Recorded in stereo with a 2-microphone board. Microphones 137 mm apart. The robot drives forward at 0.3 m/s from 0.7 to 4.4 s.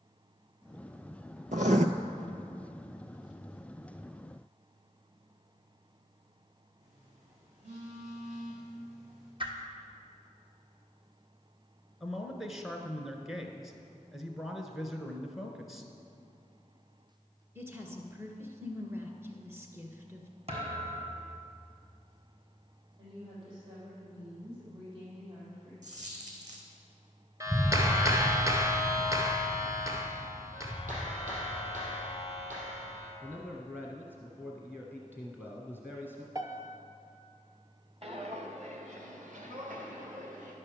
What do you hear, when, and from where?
1.5 s writing: 65° right (ahead or behind), 0.6 m
6.8 s a phone buzzing: 55° right (ahead or behind), 3.5 m
9.4 s a whoosh: 35° right (ahead or behind), 1.2 m
12.0 s a man speaking: centre (ahead or behind), 1.1 m
17.6 s a woman speaking: 15° right (ahead or behind), 1.5 m
20.5 s a thud: 45° right (ahead or behind), 1.4 m
23.0 s a woman speaking: 35° right (ahead or behind), 4 m
25.8 s a dropped coin: 65° right (ahead or behind), 1.8 m
27.4 s a clap: 25° right (ahead or behind), 1.3 m
30.5 s a clap: 70° right (ahead or behind), 3 m
33.2 s a man speaking: 15° right (ahead or behind), 1.2 m
36.4 s a piano: 25° right (ahead or behind), 0.8 m
38.0 s footsteps: 45° right (ahead or behind), 1.5 m; by 40.5 s 75° right (ahead or behind), 3 m